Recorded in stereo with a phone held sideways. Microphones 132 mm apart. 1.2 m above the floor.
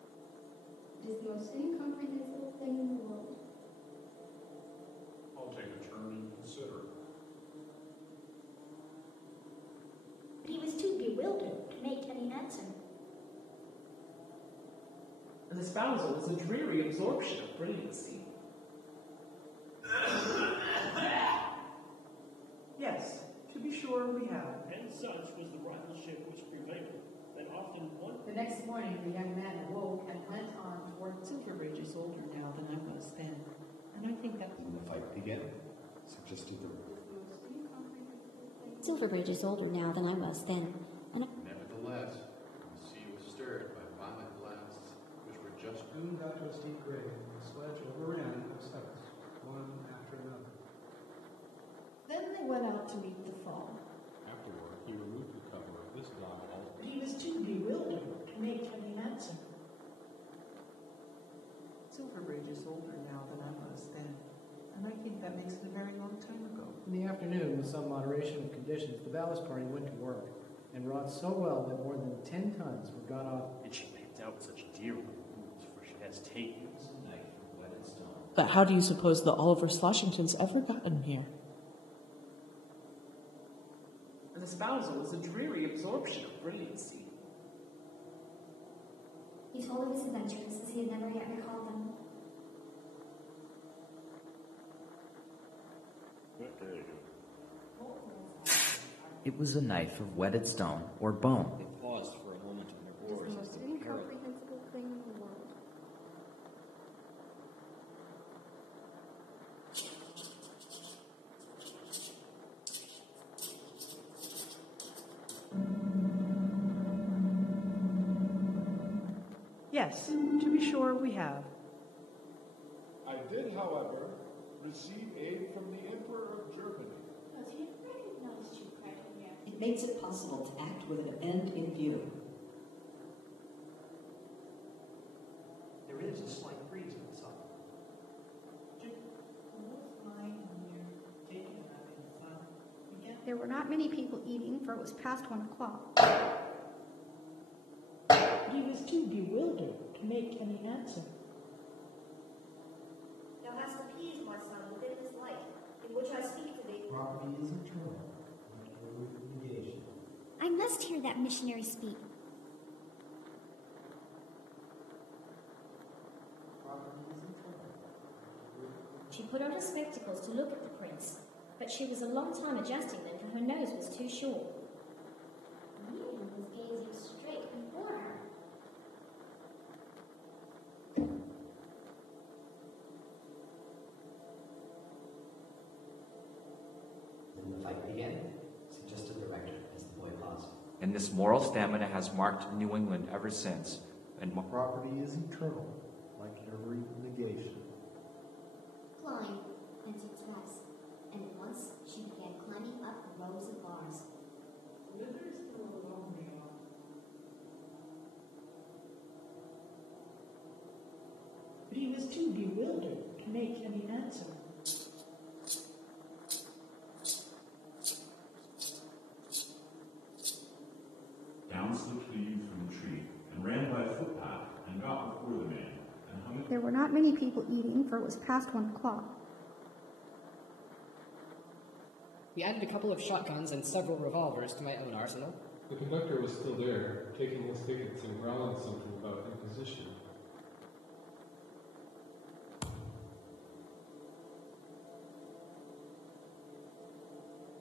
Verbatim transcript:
It is the most incomprehensible thing in the world. I'll take a turn and consider. He was too bewildered to make any answer. An espousal was a dreary absorption of brilliancy. Yes, to be sure we have. And such was the rivalship which prevailed, that often one... The next morning the young man awoke and went on toward... Silverbridge is older now than I was then, and I think that... When the fight began, suggested the... Silverbridge is older now than I was then, and I... Nevertheless, the sea was stirred by violent blasts, which were just... Soon got to a steep grade, and the sledge overran the steps, one after another. Then they went out to meet the fall. Afterward, he removed the cover of this doll. But he was too bewildered to make any answer. Silverbridge is older now than I was then, and I think that makes it a very long time ago. In the afternoon, with some moderation of conditions, the ballast party went to work, and wrought so well that more than ten tons were got off. And she picked out such dear boots, for she has taken this knife from whetted stone. But how do you suppose the Oliver Sloshingtons ever gotten here? An espousal was a dreary absorption of brilliancy. He told of his adventures as he had never yet recalled them. It was a knife of whetted stone or bone. They paused for a moment in their oars. It was the most incomprehensible thing in the world. Yes, to be sure we have. I did, however, receive aid from the Emperor of Germany. Has he recognized you, Craig? It makes it possible to act with an end in view. There is a slight breeze in the sun. There were not many people eating, for it was past one o'clock. He was too bewildered to make any answer. Thou hast appeased my son within this light, in which I speak to thee. Property is eternal, not negation. I must hear that missionary speak. Property is eternal. She put on her spectacles to look at the prince, but she was a long time adjusting them, for her nose was too short. Miriam was gazing straight before her. The fight began, suggested the rector as the boy paused. And this moral stamina has marked New England ever since. And property is eternal, like every negation. Climb and to rest, and at once she began climbing up the rows of bars. Whither still alone they are. But he was too bewildered to make any answer. Down slipped leaves from the tree, and ran by a footpath, and got before the man, and hung. There were not many people eating, for it was past one o'clock. We added a couple of shotguns and several revolvers to my own arsenal. The conductor was still there, taking his tickets and growling something about imposition.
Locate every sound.
1.0 s a woman speaking: 40° left (ahead or behind), 5.5 m; by 3.4 s 30° left (ahead or behind), 7.5 m
5.3 s a man speaking: 15° left (ahead or behind), 4 m
10.4 s a woman speaking: 10° left (ahead or behind), 3 m
15.5 s a woman speaking: 25° right (ahead or behind), 1.9 m
19.8 s a cough: 30° right (ahead or behind), 4.5 m
22.8 s a woman speaking: 20° right (ahead or behind), 3 m
24.7 s a man speaking: 85° right, 1.9 m
28.3 s a woman speaking: 15° right (ahead or behind), 2.5 m
31.2 s a woman speaking: 80° right, 1.5 m
34.6 s a man speaking: 85° left, 1.9 m
36.8 s a woman speaking: 15° right (ahead or behind), 4 m
38.8 s a woman speaking: 40° left (ahead or behind), 0.7 m
41.4 s a man speaking: 5° left (ahead or behind), 3 m
45.9 s a man speaking: 35° right (ahead or behind), 3 m
52.1 s a woman speaking: 70° left (ahead or behind), 1.6 m
54.3 s a man speaking: 45° left (ahead or behind), 1.0 m
56.8 s a woman speaking: 30° left (ahead or behind), 4 m
61.9 s a woman speaking: 25° left (ahead or behind), 1.5 m
66.9 s a man speaking: 5° right (ahead or behind), 1.1 m
73.6 s a man speaking: 10° right (ahead or behind), 1.4 m
76.6 s a man speaking: 60° left (ahead or behind), 5.5 m
78.4 s a woman speaking: 45° left (ahead or behind), 0.5 m
84.3 s a woman speaking: 25° right (ahead or behind), 2.0 m
89.5 s a woman speaking: 30° left (ahead or behind), 5.5 m
96.4 s a rattle: 15° left (ahead or behind), 0.6 m
97.8 s a woman speaking: 45° left (ahead or behind), 5 m
99.2 s a man speaking: 15° left (ahead or behind), 0.5 m
101.6 s a man speaking: 75° right (ahead or behind), 0.8 m
103.0 s a woman speaking: 20° right (ahead or behind), 0.9 m
109.7 s writing: 35° left (ahead or behind), 1.3 m
115.5 s typing on a keyboard: 5° left (ahead or behind), 4 m
119.7 s a woman speaking: 10° left (ahead or behind), 0.5 m
123.1 s a man speaking: 55° right (ahead or behind), 1.5 m
127.3 s a woman speaking: 60° right (ahead or behind), 3 m
129.5 s a man speaking: 50° left (ahead or behind), 2.5 m
135.9 s a man speaking: 5° left (ahead or behind), 3 m
138.8 s a man speaking: 60° left (ahead or behind), 5.5 m
143.3 s a woman speaking: centre (ahead or behind), 1.1 m
146.0 s a clap: 35° left (ahead or behind), 3 m
148.5 s a woman speaking: 45° left (ahead or behind), 0.8 m
153.4 s a woman speaking: 80° right, 5.5 m
156.9 s a man speaking: 75° right (ahead or behind), 4 m
160.4 s a woman speaking: 65° left (ahead or behind), 0.7 m
166.6 s a man speaking: 25° right (ahead or behind), 3 m
169.1 s a man speaking: 55° right (ahead or behind), 1.6 m
175.7 s a woman speaking: 40° left (ahead or behind), 3.5 m
181.0 s knocking: 60° left (ahead or behind), 0.9 m
187.3 s a man speaking: 50° right (ahead or behind), 4 m
190.8 s a man speaking: 5° right (ahead or behind), 1.0 m
194.5 s a man speaking: 20° right (ahead or behind), 1.6 m
199.0 s a woman speaking: 40° left (ahead or behind), 2.0 m
204.9 s a woman speaking: 65° left (ahead or behind), 4 m
211.7 s a woman speaking: 75° right (ahead or behind), 1.4 m
214.7 s a dropped coin: 35° right (ahead or behind), 0.8 m
221.5 s a man speaking: 25° left (ahead or behind), 6.5 m
226.5 s a woman speaking: 20° right (ahead or behind), 0.5 m
232.4 s a man speaking: 65° left (ahead or behind), 0.9 m
235.7 s a man speaking: 60° left (ahead or behind), 1.4 m
242.6 s a thud: 50° left (ahead or behind), 0.8 m